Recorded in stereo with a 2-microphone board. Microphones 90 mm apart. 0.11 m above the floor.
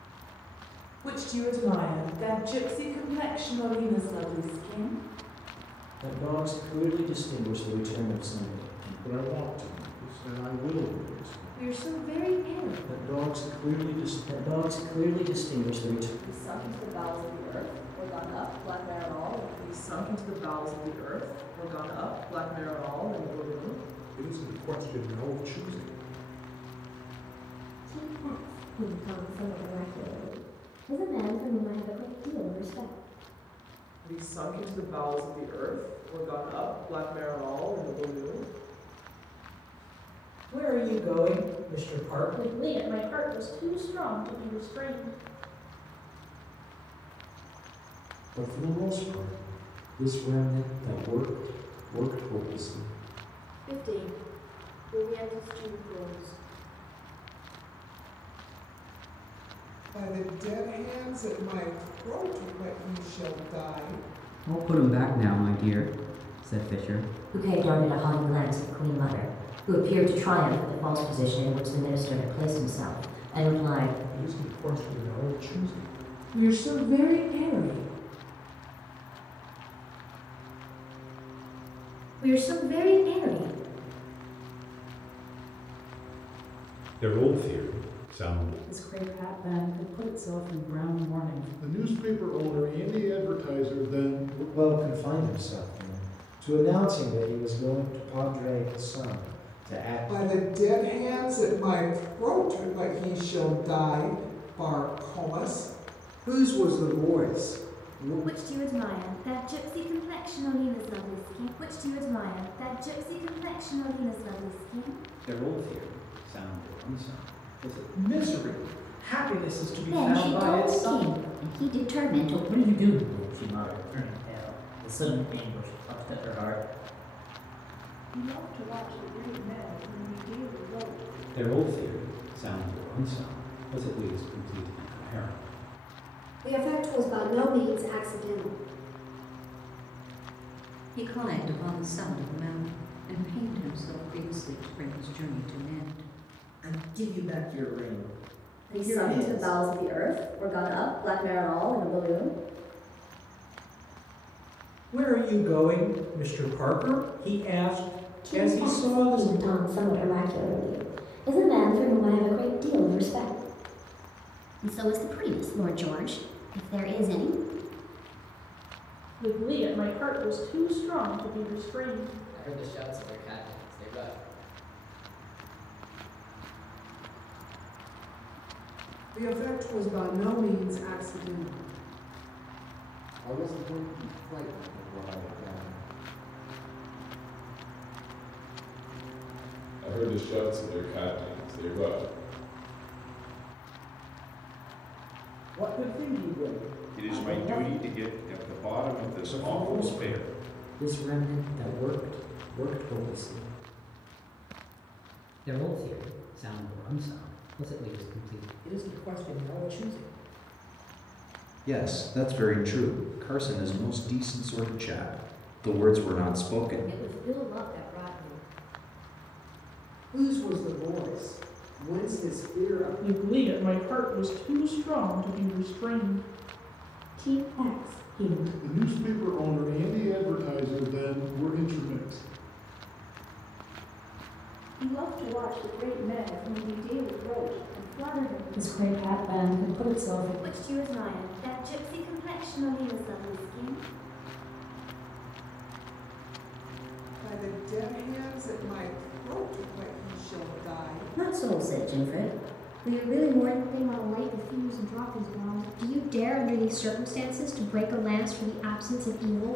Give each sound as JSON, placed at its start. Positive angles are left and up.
{"t": 1.0, "sound": "a woman speaking", "side_deg": 35, "distance_m": 1.8}
{"t": 6.0, "sound": "a man speaking", "side_deg": 35, "distance_m": 2.5}
{"t": 9.0, "sound": "a man speaking", "side_deg": -30, "distance_m": 1.4}
{"t": 11.6, "sound": "a woman speaking", "side_deg": 10, "distance_m": 1.8}
{"t": 12.9, "sound": "a man speaking", "side_deg": -5, "distance_m": 1.1}
{"t": 14.3, "sound": "a man speaking", "side_deg": -35, "distance_m": 1.5}
{"t": 16.2, "sound": "a woman speaking", "side_deg": -45, "distance_m": 2.0}
{"t": 19.6, "sound": "a woman speaking", "side_deg": 0, "distance_m": 1.6}
{"t": 24.2, "sound": "a man speaking", "side_deg": -25, "distance_m": 1.3}
{"t": 27.9, "sound": "a woman speaking", "side_deg": 40, "distance_m": 1.7}
{"t": 34.0, "sound": "a woman speaking", "side_deg": -20, "distance_m": 1.2}
{"t": 40.5, "sound": "a man speaking", "side_deg": -40, "distance_m": 2.0}
{"t": 42.4, "sound": "a woman speaking", "side_deg": -20, "distance_m": 1.8}
{"t": 48.4, "sound": "a man speaking", "side_deg": -45, "distance_m": 2.0}
{"t": 53.7, "sound": "a woman speaking", "side_deg": -15, "distance_m": 1.1}
{"t": 59.9, "sound": "a woman speaking", "side_deg": -35, "distance_m": 2.0}
{"t": 64.5, "sound": "a man speaking", "side_deg": 5, "distance_m": 1.3}
{"t": 67.3, "sound": "a woman speaking", "side_deg": -35, "distance_m": 2.5}
{"t": 74.1, "sound": "a man speaking", "side_deg": -5, "distance_m": 2.0}
{"t": 76.3, "sound": "a woman speaking", "side_deg": -55, "distance_m": 2.0}
{"t": 82.2, "sound": "a woman speaking", "side_deg": -20, "distance_m": 1.4}
{"t": 87.0, "sound": "a man speaking", "side_deg": -20, "distance_m": 1.2}
{"t": 88.7, "sound": "a woman speaking", "side_deg": 20, "distance_m": 1.4}
{"t": 91.6, "sound": "a man speaking", "side_deg": -15, "distance_m": 1.2}
{"t": 94.5, "sound": "a man speaking", "side_deg": 35, "distance_m": 2.0}
{"t": 100.1, "sound": "a woman speaking", "side_deg": 45, "distance_m": 2.5}
{"t": 106.3, "sound": "a woman speaking", "side_deg": -25, "distance_m": 1.3}
{"t": 108.2, "sound": "a woman speaking", "side_deg": -15, "distance_m": 1.1}
{"t": 111.6, "sound": "a woman speaking", "side_deg": 30, "distance_m": 1.2}
{"t": 115.3, "sound": "a man speaking", "side_deg": -15, "distance_m": 1.9}
{"t": 118.0, "sound": "a man speaking", "side_deg": 20, "distance_m": 1.9}
{"t": 119.9, "sound": "a woman speaking", "side_deg": -10, "distance_m": 1.5}
{"t": 122.5, "sound": "a man speaking", "side_deg": -30, "distance_m": 1.6}
{"t": 128.1, "sound": "a woman speaking", "side_deg": -20, "distance_m": 1.6}
{"t": 131.3, "sound": "a man speaking", "side_deg": 30, "distance_m": 3.0}
{"t": 136.4, "sound": "a woman speaking", "side_deg": -50, "distance_m": 2.0}
{"t": 141.0, "sound": "a woman speaking", "side_deg": 10, "distance_m": 1.4}
{"t": 146.6, "sound": "a man speaking", "side_deg": -20, "distance_m": 2.0}
{"t": 148.7, "sound": "a woman speaking", "side_deg": 25, "distance_m": 1.7}
{"t": 154.9, "sound": "a man speaking", "side_deg": 30, "distance_m": 1.4}
{"t": 158.2, "sound": "a woman speaking", "side_deg": -65, "distance_m": 3.0}
{"t": 164.6, "sound": "a woman speaking", "side_deg": 0, "distance_m": 1.2}
{"t": 169.2, "sound": "a woman speaking", "side_deg": -15, "distance_m": 1.6}
{"t": 172.3, "sound": "a man speaking", "side_deg": 0, "distance_m": 2.0}
{"t": 179.2, "sound": "a woman speaking", "side_deg": 20, "distance_m": 1.9}
{"t": 183.2, "sound": "a man speaking", "side_deg": 35, "distance_m": 3.0}
{"t": 189.8, "sound": "a man speaking", "side_deg": -45, "distance_m": 3.0}
{"t": 195.6, "sound": "a man speaking", "side_deg": -55, "distance_m": 1.9}
{"t": 197.0, "sound": "a man speaking", "side_deg": 0, "distance_m": 1.3}
{"t": 199.3, "sound": "a man speaking", "side_deg": -25, "distance_m": 1.4}
{"t": 205.5, "sound": "a man speaking", "side_deg": -15, "distance_m": 2.0}
{"t": 208.7, "sound": "a man speaking", "side_deg": 15, "distance_m": 1.8}
{"t": 211.7, "sound": "a man speaking", "side_deg": 10, "distance_m": 1.3}
{"t": 216.9, "sound": "a woman speaking", "side_deg": -20, "distance_m": 1.8}
{"t": 220.1, "sound": "a woman speaking", "side_deg": -55, "distance_m": 2.5}
{"t": 223.0, "sound": "a woman speaking", "side_deg": -5, "distance_m": 1.8}
{"t": 227.2, "sound": "a woman speaking", "side_deg": -55, "distance_m": 2.0}
{"t": 228.6, "sound": "a man speaking", "side_deg": -20, "distance_m": 1.9}
{"t": 234.8, "sound": "a woman speaking", "side_deg": 10, "distance_m": 2.5}
{"t": 238.6, "sound": "a woman speaking", "side_deg": -55, "distance_m": 2.0}
{"t": 240.4, "sound": "a woman speaking", "side_deg": -15, "distance_m": 1.3}
{"t": 247.2, "sound": "a woman speaking", "side_deg": -15, "distance_m": 1.2}
{"t": 251.2, "sound": "a woman speaking", "side_deg": -30, "distance_m": 1.5}
{"t": 253.7, "sound": "a woman speaking", "side_deg": -30, "distance_m": 1.6}
{"t": 255.8, "sound": "a woman speaking", "side_deg": -10, "distance_m": 1.5}